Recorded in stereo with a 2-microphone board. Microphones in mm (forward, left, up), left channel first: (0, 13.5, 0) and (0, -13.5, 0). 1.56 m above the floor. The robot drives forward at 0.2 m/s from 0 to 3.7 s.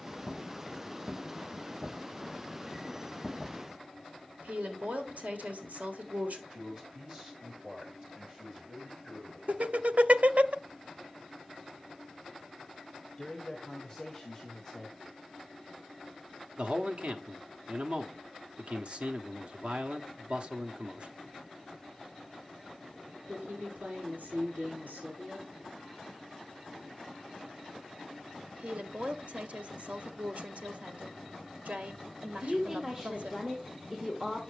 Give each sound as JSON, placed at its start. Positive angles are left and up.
{"t": 4.4, "sound": "a woman speaking", "side_deg": -60, "distance_m": 1.7}
{"t": 6.5, "sound": "a man speaking", "side_deg": -10, "distance_m": 3.5}
{"t": 9.5, "sound": "laughter", "side_deg": -65, "distance_m": 0.5}
{"t": 13.2, "sound": "a man speaking", "side_deg": 15, "distance_m": 1.7}
{"t": 16.6, "sound": "a man speaking", "side_deg": -40, "distance_m": 1.0}
{"t": 23.2, "sound": "a woman speaking", "side_deg": -70, "distance_m": 5.0}
{"t": 28.6, "sound": "a woman speaking", "side_deg": -65, "distance_m": 0.6}
{"t": 32.4, "sound": "a woman speaking", "side_deg": -10, "distance_m": 1.4}